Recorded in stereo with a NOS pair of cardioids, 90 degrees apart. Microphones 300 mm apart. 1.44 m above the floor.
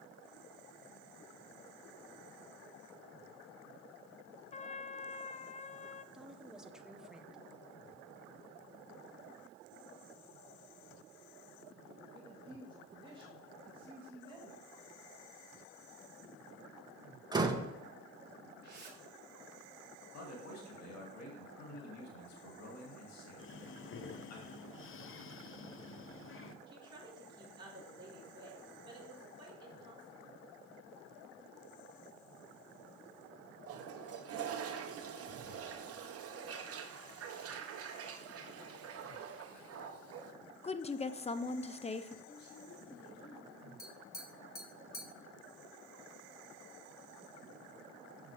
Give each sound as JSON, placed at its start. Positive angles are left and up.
{"t": 4.5, "sound": "a trumpet", "azimuth_deg": 25, "distance_m": 0.5}
{"t": 6.1, "sound": "a woman speaking", "azimuth_deg": 0, "distance_m": 1.0}
{"t": 12.1, "sound": "a man speaking", "azimuth_deg": -15, "distance_m": 1.6}
{"t": 17.3, "sound": "a door slam", "azimuth_deg": -15, "distance_m": 1.2}
{"t": 18.6, "sound": "a whoosh", "azimuth_deg": -35, "distance_m": 2.5}
{"t": 20.1, "sound": "a man speaking", "azimuth_deg": 60, "distance_m": 2.5}
{"t": 23.4, "sound": "breathing", "azimuth_deg": 45, "distance_m": 0.7}
{"t": 26.7, "sound": "a woman speaking", "azimuth_deg": -15, "distance_m": 4.0}
{"t": 33.7, "sound": "a toilet flushing", "azimuth_deg": -55, "distance_m": 1.0}
{"t": 40.6, "sound": "a woman speaking", "azimuth_deg": 20, "distance_m": 0.6}
{"t": 42.2, "sound": "a woman speaking", "azimuth_deg": 65, "distance_m": 4.5}
{"t": 43.8, "sound": "tapping", "azimuth_deg": 30, "distance_m": 2.5}